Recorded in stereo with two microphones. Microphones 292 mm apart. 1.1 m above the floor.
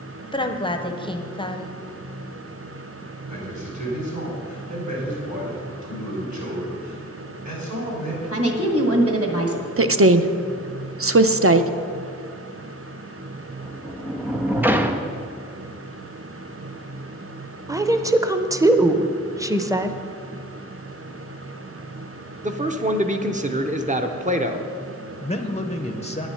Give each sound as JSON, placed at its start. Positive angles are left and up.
{"t": 0.3, "sound": "a woman speaking", "side_deg": 15, "distance_m": 0.7}
{"t": 3.3, "sound": "a man speaking", "side_deg": -65, "distance_m": 3.5}
{"t": 8.2, "sound": "a woman speaking", "side_deg": -50, "distance_m": 1.7}
{"t": 9.8, "sound": "a woman speaking", "side_deg": -50, "distance_m": 0.5}
{"t": 13.6, "sound": "a sliding door", "side_deg": -5, "distance_m": 0.6}
{"t": 17.7, "sound": "a woman speaking", "side_deg": -10, "distance_m": 0.6}
{"t": 22.4, "sound": "a man speaking", "side_deg": -25, "distance_m": 0.7}
{"t": 25.2, "sound": "a man speaking", "side_deg": 25, "distance_m": 0.6}